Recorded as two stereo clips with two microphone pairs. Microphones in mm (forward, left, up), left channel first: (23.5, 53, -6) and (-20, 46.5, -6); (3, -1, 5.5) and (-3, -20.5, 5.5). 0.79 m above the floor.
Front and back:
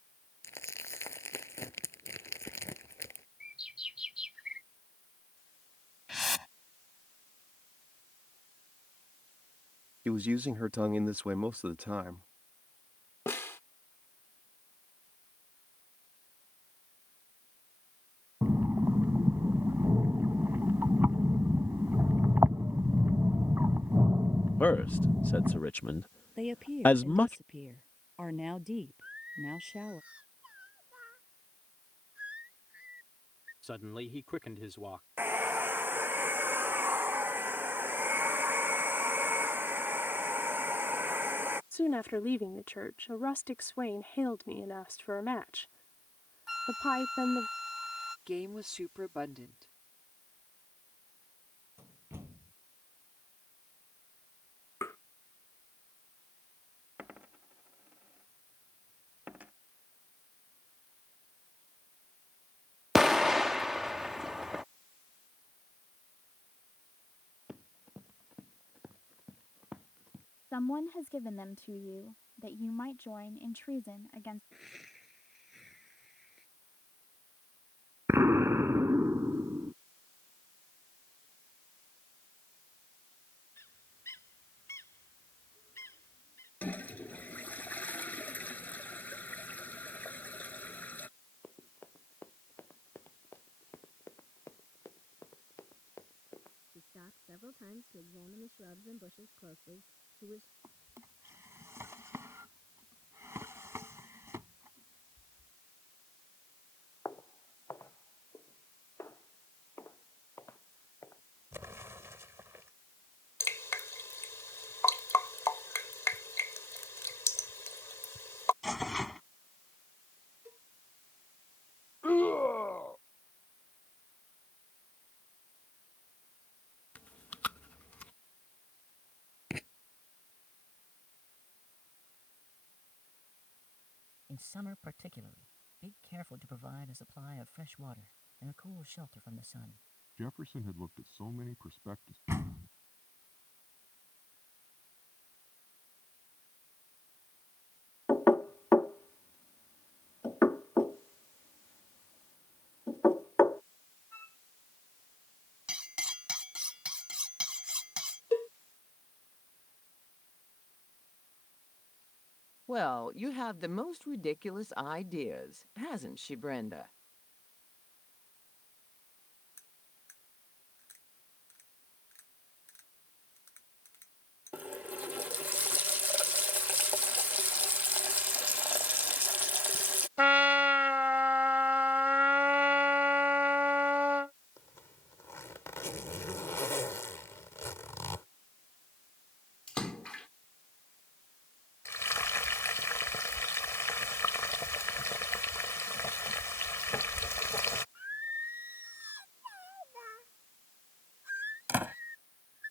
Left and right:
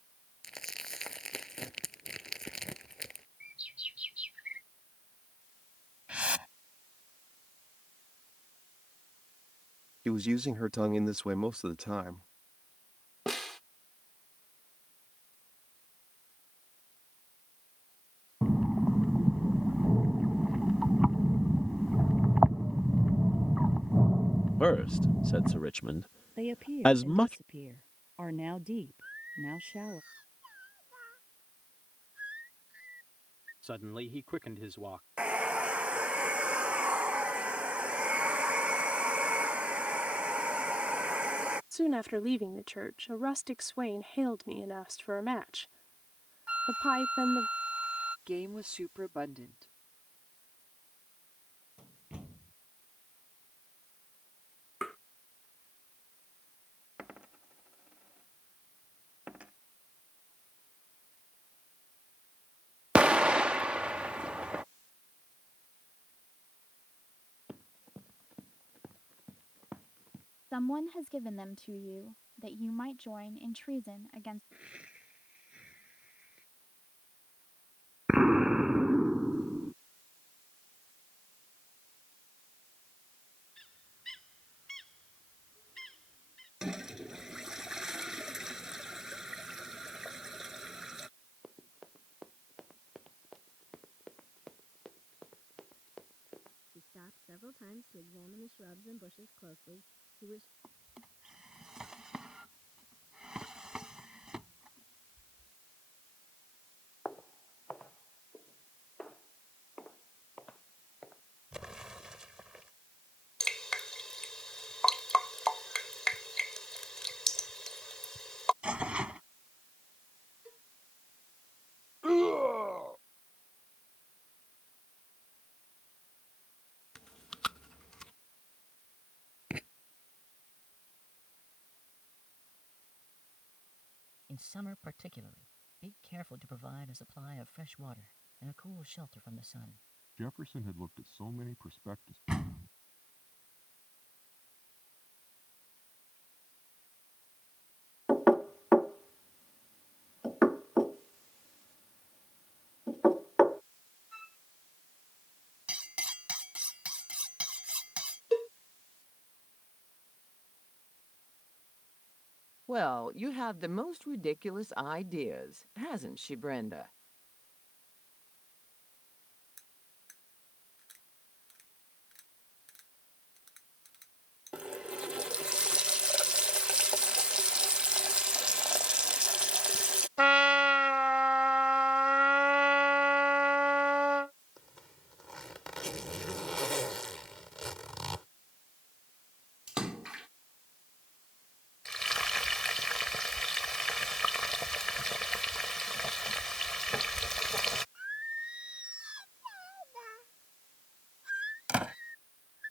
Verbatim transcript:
She was using her tongue in this way most of the time. First, said Sir Richmond, they appear as and much disappear, are now deep, now shallow. Suddenly he quickened his walk. Soon after leaving the church, a rustic swain hailed me and asked for a match. The pipe and the game was superabundant. Someone has given them to you, that you might join in treason against... She stopped several times to examine the shrubs and bushes closely. She was... In summer particularly, be careful to provide a supply of fresh water and a cool shelter from the sun. Jefferson had looked at so many perspectives. Well, you have the most ridiculous ideas, hasn't she, Brenda?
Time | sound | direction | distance
0.4 | crumpling | 5° left | ?
3.4 | a bird | 100° right | ?
6.1 | a whoosh | 80° right | ?
10.1 | a man speaking | 135° right | ?
13.3 | a snare drum | 5° right | ?
18.4 | breathing | 175° left | ?
24.6 | a man speaking | 50° left | ?
26.4 | a woman speaking | 90° right | ?
29.0 | singing | 105° right | ?
33.6 | a man speaking | 80° right | ?
35.2 | a hair dryer | 125° right | ?
41.7 | a woman speaking | 25° right | ?
46.5 | a flute | 90° right | ?
48.3 | a woman speaking | 95° right | ?
51.8 | a door slam | 145° right | ?
54.8 | tapping | 5° right | ?
57.0 | a dropped coin | 115° right | ?
63.0 | an explosion | 85° right | ?
67.5 | running footsteps | 100° right | ?
70.5 | a woman speaking | 25° left | ?
74.5 | laughter | 85° right | ?
78.1 | an explosion | 165° right | ?
83.6 | a bird | 5° left | ?
86.6 | a toilet flushing | 40° right | ?
91.4 | running footsteps | 40° right | ?
96.7 | a woman speaking | 145° right | ?
100.6 | a drawer | 160° right | ?
107.0 | footsteps | 25° left | ?
111.5 | an explosion | 165° right | ?
113.4 | dripping | 15° left | ?
118.6 | tearing paper | 80° right | ?
120.5 | a cowbell | 135° right | ?
122.0 | a scream | 40° right | ?
127.0 | chewing | 30° left | ?
129.5 | writing | 85° right | ?
134.3 | a man speaking | 135° right | ?
140.2 | a man speaking | 120° right | ?
142.3 | a door slam | 160° right | ?
148.1 | knocking | 5° right | ?
154.1 | a flute | 25° right | ?
155.7 | cutlery clinking | 105° right | ?
158.3 | a cowbell | 20° right | ?
162.7 | a woman speaking | 75° right | ?
169.6 | cutlery clinking | 10° right | ?
174.5 | a running tap | 125° right | ?
180.2 | a trumpet | 120° right | ?
184.6 | a zipper | 10° left | ?
189.7 | a splash | 55° right | ?
191.8 | frying | 5° left | ?
197.9 | singing | 135° right | ?
201.7 | a door slam | 125° right | ?